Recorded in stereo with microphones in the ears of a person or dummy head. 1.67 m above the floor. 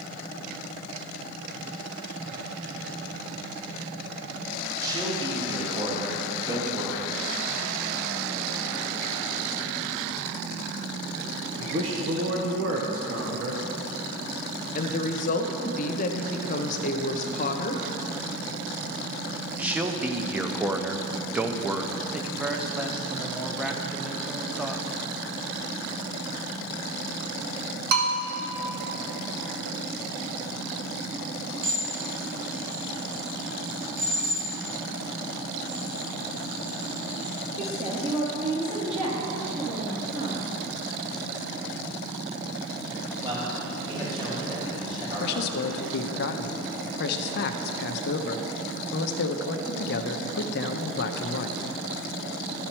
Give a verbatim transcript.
She'll be here for her, don't worry. Wish the Lord the worst, however, and the result will be that he becomes a worse potter. She'll be here, Coroner. Don't worry. They converse less and the more rapidly than thought. He said you are playing some jack for a long time. Well, we have shown that precious words would be forgotten, precious facts passed over, unless they were collected together, put down in black and white.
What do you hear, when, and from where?
4.8 s a man speaking: 30° right (ahead or behind), 2.5 m
11.6 s a man speaking: 75° right (ahead or behind), 1.3 m
14.8 s a woman speaking: 40° left (ahead or behind), 0.9 m
19.6 s a man speaking: centre (ahead or behind), 0.6 m
22.1 s a man speaking: 5° left (ahead or behind), 0.8 m
27.9 s a bell: 45° right (ahead or behind), 1.4 m
31.6 s dishes clattering: 50° right (ahead or behind), 2.5 m
37.6 s a woman speaking: 45° right (ahead or behind), 1.8 m
43.2 s a man speaking: 35° right (ahead or behind), 2.5 m
45.2 s a man speaking: 55° left (ahead or behind), 0.6 m